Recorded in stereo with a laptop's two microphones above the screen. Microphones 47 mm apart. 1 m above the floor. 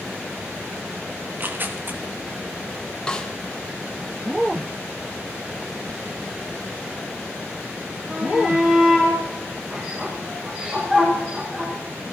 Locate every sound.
1.2 s tearing paper: 40° right (ahead or behind), 1.1 m
3.1 s a snare drum: 15° left (ahead or behind), 1.6 m
8.1 s a shout: 20° right (ahead or behind), 5 m